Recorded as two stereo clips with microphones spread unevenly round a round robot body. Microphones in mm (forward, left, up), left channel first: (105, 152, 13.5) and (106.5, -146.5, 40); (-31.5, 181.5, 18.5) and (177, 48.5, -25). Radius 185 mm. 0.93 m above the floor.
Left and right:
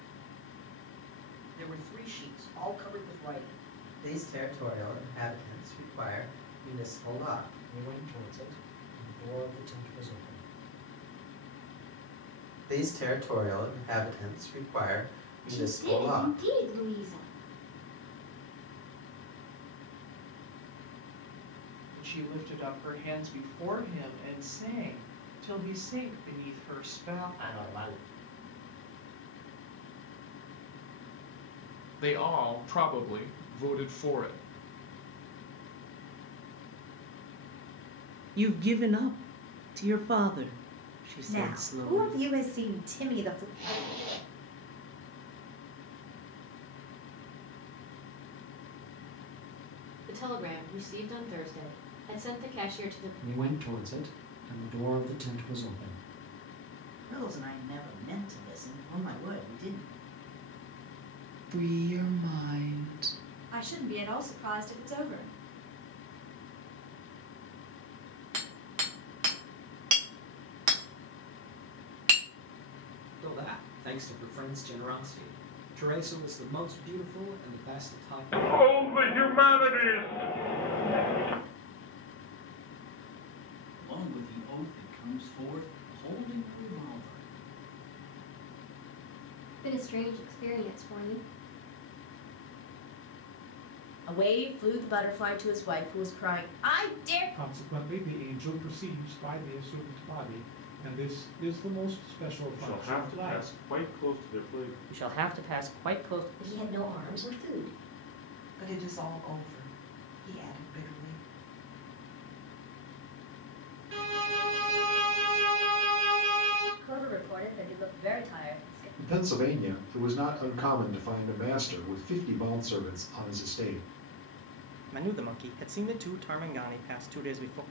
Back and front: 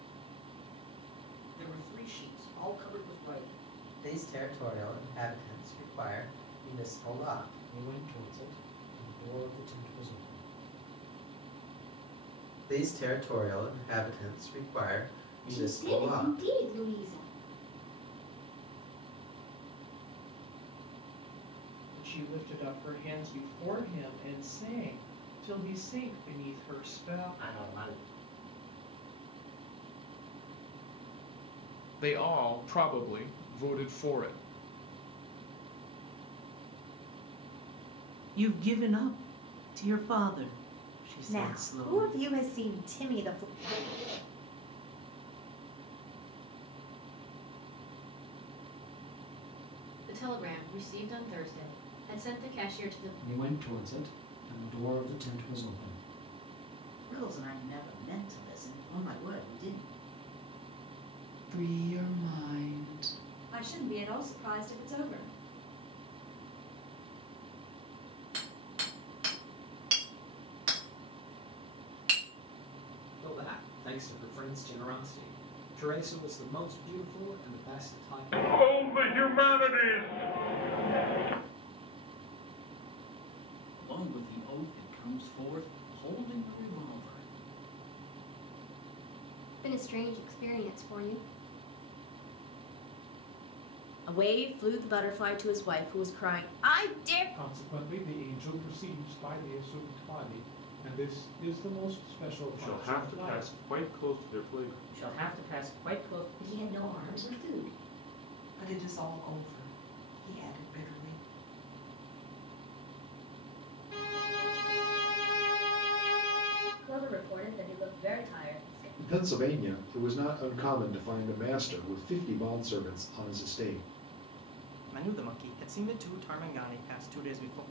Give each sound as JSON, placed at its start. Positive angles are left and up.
{"t": 1.6, "sound": "a man speaking", "azimuth_deg": -100, "distance_m": 2.5}
{"t": 4.0, "sound": "a man speaking", "azimuth_deg": -150, "distance_m": 1.6}
{"t": 7.7, "sound": "a man speaking", "azimuth_deg": -95, "distance_m": 2.5}
{"t": 12.7, "sound": "a man speaking", "azimuth_deg": -95, "distance_m": 2.0}
{"t": 15.5, "sound": "a woman speaking", "azimuth_deg": -125, "distance_m": 1.3}
{"t": 21.9, "sound": "a woman speaking", "azimuth_deg": -95, "distance_m": 1.3}
{"t": 27.4, "sound": "a man speaking", "azimuth_deg": -95, "distance_m": 2.0}
{"t": 32.0, "sound": "a man speaking", "azimuth_deg": 95, "distance_m": 0.6}
{"t": 38.4, "sound": "a woman speaking", "azimuth_deg": -30, "distance_m": 0.7}
{"t": 41.3, "sound": "a woman speaking", "azimuth_deg": -110, "distance_m": 0.8}
{"t": 43.5, "sound": "a zipper", "azimuth_deg": -120, "distance_m": 1.1}
{"t": 50.1, "sound": "a woman speaking", "azimuth_deg": -20, "distance_m": 1.2}
{"t": 53.2, "sound": "a man speaking", "azimuth_deg": -110, "distance_m": 2.0}
{"t": 57.1, "sound": "a man speaking", "azimuth_deg": -85, "distance_m": 2.0}
{"t": 61.5, "sound": "a woman speaking", "azimuth_deg": -35, "distance_m": 0.6}
{"t": 63.5, "sound": "a woman speaking", "azimuth_deg": -95, "distance_m": 1.3}
{"t": 68.3, "sound": "hammering", "azimuth_deg": -65, "distance_m": 1.2}
{"t": 73.2, "sound": "a man speaking", "azimuth_deg": -125, "distance_m": 0.7}
{"t": 78.3, "sound": "a shout", "azimuth_deg": 155, "distance_m": 0.5}
{"t": 83.8, "sound": "a man speaking", "azimuth_deg": 120, "distance_m": 1.2}
{"t": 89.6, "sound": "a woman speaking", "azimuth_deg": 140, "distance_m": 0.8}
{"t": 94.1, "sound": "a woman speaking", "azimuth_deg": 130, "distance_m": 0.7}
{"t": 97.3, "sound": "a man speaking", "azimuth_deg": -105, "distance_m": 0.7}
{"t": 102.5, "sound": "a man speaking", "azimuth_deg": 135, "distance_m": 0.8}
{"t": 104.9, "sound": "a man speaking", "azimuth_deg": -80, "distance_m": 0.5}
{"t": 106.4, "sound": "a woman speaking", "azimuth_deg": -95, "distance_m": 2.5}
{"t": 108.6, "sound": "a woman speaking", "azimuth_deg": 175, "distance_m": 2.0}
{"t": 113.9, "sound": "a violin", "azimuth_deg": -80, "distance_m": 0.9}
{"t": 116.8, "sound": "a woman speaking", "azimuth_deg": -100, "distance_m": 1.2}
{"t": 119.0, "sound": "a man speaking", "azimuth_deg": -95, "distance_m": 1.6}
{"t": 124.9, "sound": "a man speaking", "azimuth_deg": -30, "distance_m": 0.6}